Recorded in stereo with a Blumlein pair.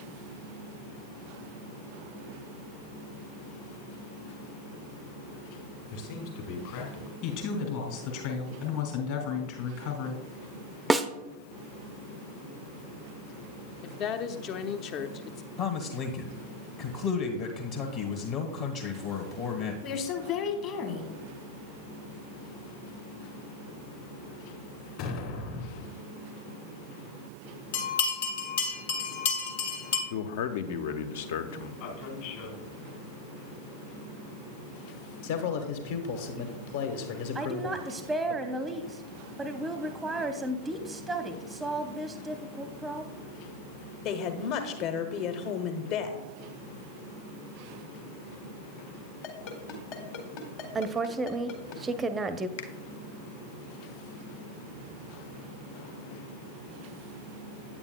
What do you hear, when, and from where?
5.9 s a man speaking: 45° left, 2.0 m
7.2 s a woman speaking: 45° left, 2 m
10.9 s a snare drum: 10° right, 0.6 m
13.8 s a woman speaking: 35° left, 0.7 m
15.6 s a man speaking: 45° left, 1.3 m
19.8 s a woman speaking: 35° left, 1.4 m
25.0 s an explosion: 45° left, 1.9 m
27.7 s a bell: 55° left, 1.3 m
30.1 s a man speaking: 55° left, 0.7 m
31.8 s a man speaking: 45° left, 1.9 m
35.2 s a man speaking: 55° left, 1.2 m
37.4 s a woman speaking: 10° right, 0.7 m
44.0 s a woman speaking: 40° left, 1.0 m
49.2 s a ringtone: 45° left, 1.6 m
50.8 s a woman speaking: 15° right, 0.6 m
52.6 s a finger snap: 60° left, 0.6 m